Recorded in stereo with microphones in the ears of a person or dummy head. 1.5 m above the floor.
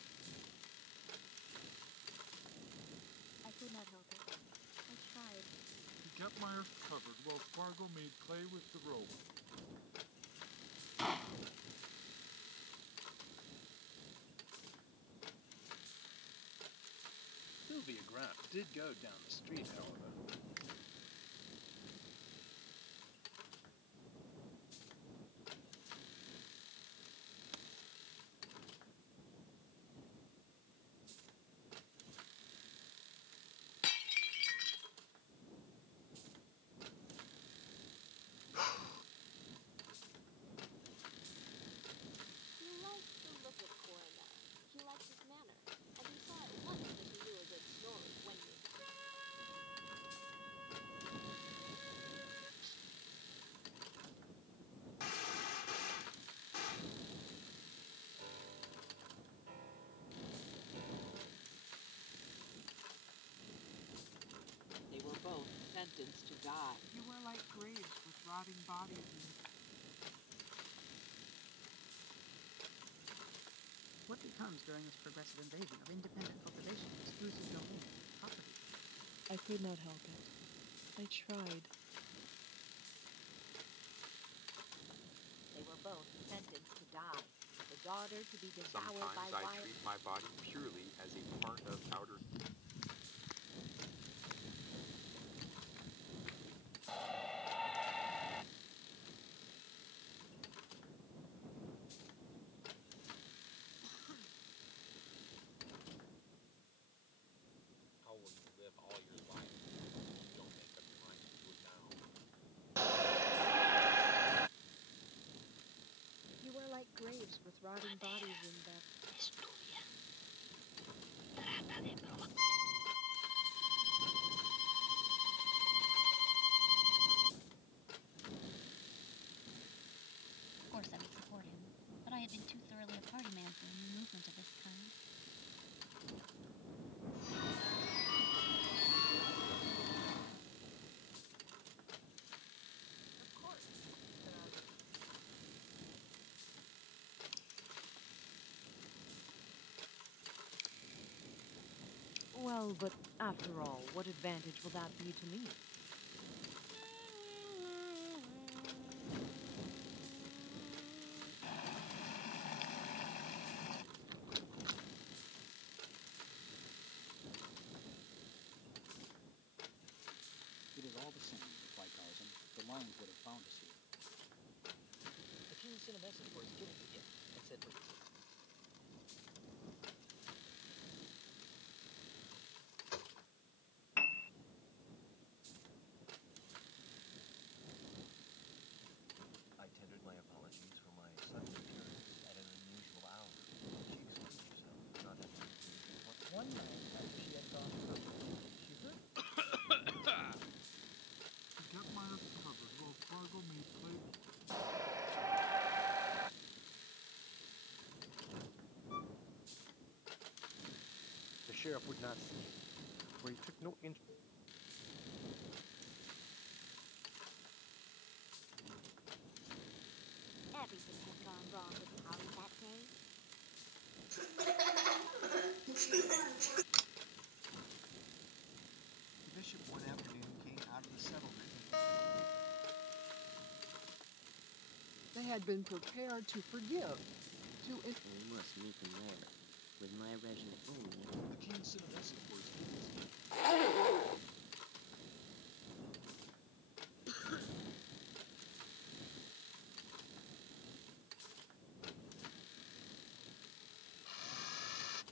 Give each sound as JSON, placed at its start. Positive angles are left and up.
{"t": 3.4, "sound": "a woman speaking", "side_deg": 15}
{"t": 6.0, "sound": "a man speaking", "side_deg": -80}
{"t": 11.0, "sound": "a gunshot", "side_deg": 0}
{"t": 17.7, "sound": "a man speaking", "side_deg": 55}
{"t": 20.6, "sound": "a finger snap", "side_deg": -70}
{"t": 27.5, "sound": "writing", "side_deg": -40}
{"t": 33.8, "sound": "dishes clattering", "side_deg": 45}
{"t": 38.5, "sound": "breathing", "side_deg": 50}
{"t": 42.6, "sound": "a woman speaking", "side_deg": -25}
{"t": 48.8, "sound": "a flute", "side_deg": -5}
{"t": 52.6, "sound": "tearing paper", "side_deg": -25}
{"t": 55.0, "sound": "a gunshot", "side_deg": 55}
{"t": 58.1, "sound": "a piano", "side_deg": -50}
{"t": 64.9, "sound": "a woman speaking", "side_deg": 35}
{"t": 66.9, "sound": "a woman speaking", "side_deg": 10}
{"t": 69.4, "sound": "a clap", "side_deg": 5}
{"t": 74.1, "sound": "a man speaking", "side_deg": -65}
{"t": 79.3, "sound": "a woman speaking", "side_deg": -40}
{"t": 85.5, "sound": "a woman speaking", "side_deg": -15}
{"t": 88.7, "sound": "a man speaking", "side_deg": -10}
{"t": 91.2, "sound": "footsteps", "side_deg": 25}
{"t": 96.9, "sound": "a shout", "side_deg": 5}
{"t": 103.8, "sound": "a cough", "side_deg": 80}
{"t": 108.0, "sound": "a man speaking", "side_deg": 25}
{"t": 112.8, "sound": "a shout", "side_deg": -15}
{"t": 116.4, "sound": "a woman speaking", "side_deg": -20}
{"t": 117.8, "sound": "whispering", "side_deg": 5}
{"t": 122.4, "sound": "a violin", "side_deg": 70}
{"t": 130.7, "sound": "a woman speaking", "side_deg": 40}
{"t": 137.1, "sound": "a phone ringing", "side_deg": 65}
{"t": 143.2, "sound": "a woman speaking", "side_deg": 75}
{"t": 147.3, "sound": "dripping", "side_deg": 85}
{"t": 152.3, "sound": "a woman speaking", "side_deg": 15}
{"t": 156.7, "sound": "singing", "side_deg": -5}
{"t": 161.4, "sound": "boiling", "side_deg": 45}
{"t": 163.9, "sound": "a rattle", "side_deg": -20}
{"t": 170.8, "sound": "a man speaking", "side_deg": 20}
{"t": 175.5, "sound": "a man speaking", "side_deg": 10}
{"t": 177.8, "sound": "crumpling", "side_deg": 80}
{"t": 184.0, "sound": "a piano", "side_deg": 15}
{"t": 189.6, "sound": "a man speaking", "side_deg": 20}
{"t": 196.2, "sound": "a woman speaking", "side_deg": 50}
{"t": 199.2, "sound": "a cough", "side_deg": 65}
{"t": 201.6, "sound": "a man speaking", "side_deg": 90}
{"t": 204.5, "sound": "a shout", "side_deg": -15}
{"t": 208.9, "sound": "a violin", "side_deg": 85}
{"t": 211.5, "sound": "a man speaking", "side_deg": 15}
{"t": 214.1, "sound": "a cowbell", "side_deg": 55}
{"t": 220.5, "sound": "a woman speaking", "side_deg": 10}
{"t": 224.1, "sound": "laughter", "side_deg": -50}
{"t": 226.7, "sound": "a camera shutter", "side_deg": -60}
{"t": 229.3, "sound": "a man speaking", "side_deg": 75}
{"t": 231.7, "sound": "a guitar", "side_deg": 80}
{"t": 235.2, "sound": "a woman speaking", "side_deg": -20}
{"t": 238.0, "sound": "a man speaking", "side_deg": -60}
{"t": 241.3, "sound": "a man speaking", "side_deg": 80}
{"t": 243.3, "sound": "a zipper", "side_deg": 50}
{"t": 247.1, "sound": "a cough", "side_deg": 90}
{"t": 254.1, "sound": "a drill", "side_deg": 60}